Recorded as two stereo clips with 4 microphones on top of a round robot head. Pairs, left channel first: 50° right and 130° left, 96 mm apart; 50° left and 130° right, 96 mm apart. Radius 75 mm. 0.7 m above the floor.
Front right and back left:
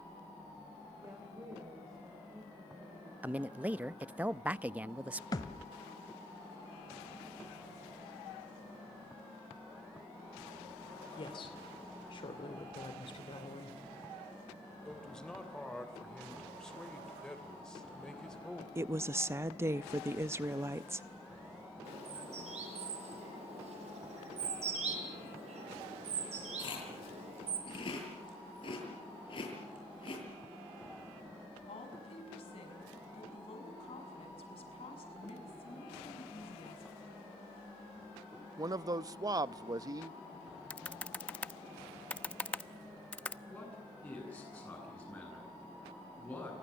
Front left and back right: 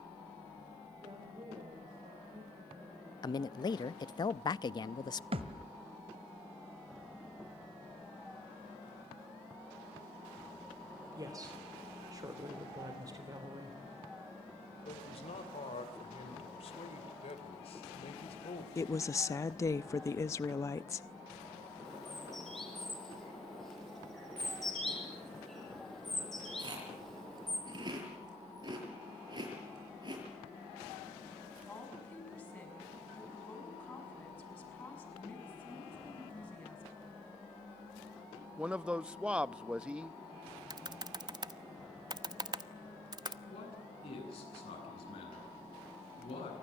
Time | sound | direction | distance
1.0 | a woman speaking | 170° right | 4.5 m
3.2 | a man speaking | 65° left | 0.7 m
5.3 | a thud | 100° right | 1.4 m
11.1 | a woman speaking | 80° right | 3 m
14.8 | a man speaking | 35° left | 3.5 m
18.8 | a woman speaking | 85° left | 0.6 m
21.9 | a bird | 135° left | 8.5 m
26.6 | chewing | 85° right | 6.5 m
31.7 | a woman speaking | 25° right | 6.5 m
38.6 | a man speaking | 155° left | 0.7 m
40.7 | typing on a keyboard | 115° right | 1.1 m
43.5 | a man speaking | 25° left | 10 m